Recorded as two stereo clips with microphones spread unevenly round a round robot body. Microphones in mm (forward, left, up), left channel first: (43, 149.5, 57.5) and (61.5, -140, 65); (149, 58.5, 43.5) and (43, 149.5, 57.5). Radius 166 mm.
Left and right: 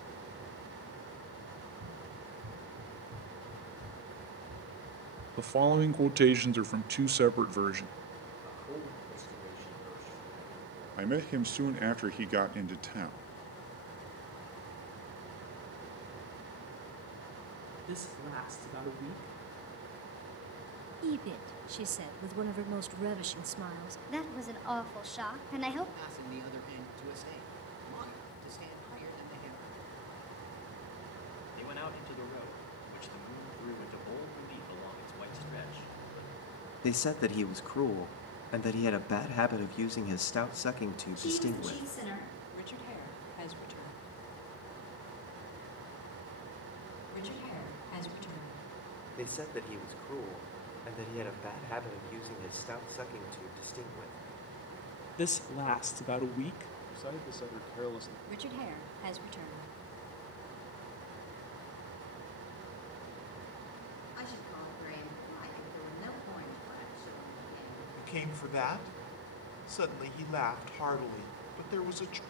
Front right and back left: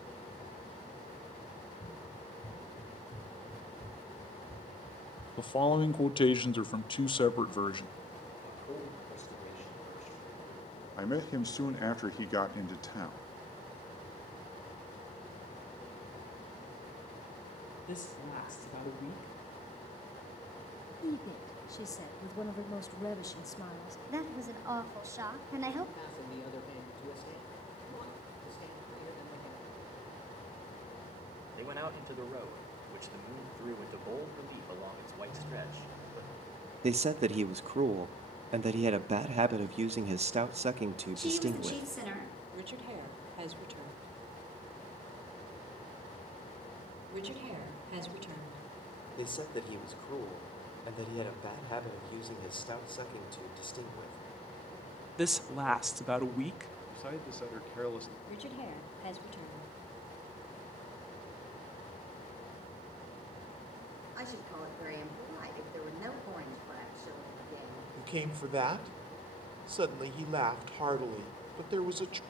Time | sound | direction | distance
1.5 | running footsteps | 80° right | 6 m
5.4 | a man speaking | 45° right | 0.7 m
8.4 | a man speaking | 5° right | 9.5 m
11.0 | a man speaking | 55° right | 0.7 m
17.9 | a woman speaking | 45° right | 2 m
21.0 | a woman speaking | 90° right | 0.7 m
24.1 | a woman speaking | straight behind | 1.2 m
25.9 | a man speaking | 95° right | 2 m
31.6 | a man speaking | 70° left | 3 m
35.3 | a phone buzzing | 65° left | 3 m
36.8 | a man speaking | 100° left | 0.8 m
41.2 | a woman speaking | 45° left | 6.5 m
42.5 | a woman speaking | 90° left | 2 m
47.1 | a woman speaking | 95° left | 6 m
49.2 | a man speaking | 10° left | 2.5 m
55.2 | a woman speaking | 45° left | 1.1 m
56.9 | a man speaking | 30° left | 1.5 m
58.3 | a woman speaking | 75° right | 1.6 m
64.2 | a woman speaking | 70° left | 8 m
68.0 | a man speaking | 85° left | 1.8 m